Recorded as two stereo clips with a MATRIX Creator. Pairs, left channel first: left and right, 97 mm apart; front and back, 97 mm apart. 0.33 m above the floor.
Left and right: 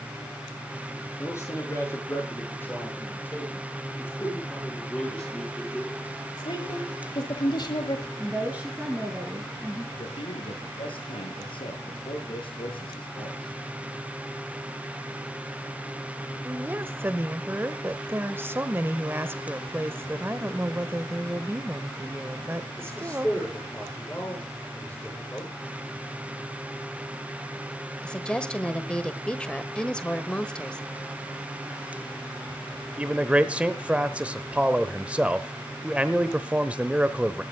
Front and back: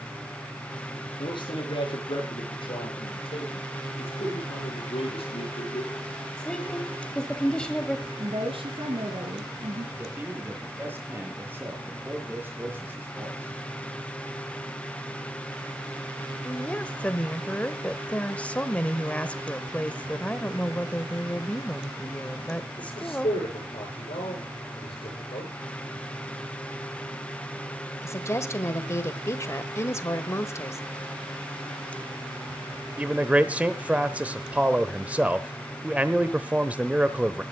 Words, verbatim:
No stenographic record of the trial including how the Burgess used to do. Simply because the conditioner would know she's on nobody. Mm-hmm. That he was the best man that sat before those horses as well. Yes, said the Emperor, but there are so many who ask for a place that I don't know whether there will be one for you, but it's still... the spirit of Montreal is difficult. A suggestion of the Vedic Vitra and his horde of monsters. Even the great Saint Francis of Paulo himself, who annually performs the miracle of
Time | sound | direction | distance
1.2 | a man speaking | 30° left | 6 m
6.4 | a woman speaking | 80° left | 1.3 m
8.2 | a woman speaking | 165° right | 5 m
10.0 | a man speaking | 115° left | 6 m
16.4 | a woman speaking | 55° right | 1.0 m
22.8 | a man speaking | 10° left | 9.5 m
28.0 | a woman speaking | 20° left | 1.1 m
33.0 | a man speaking | 140° right | 0.9 m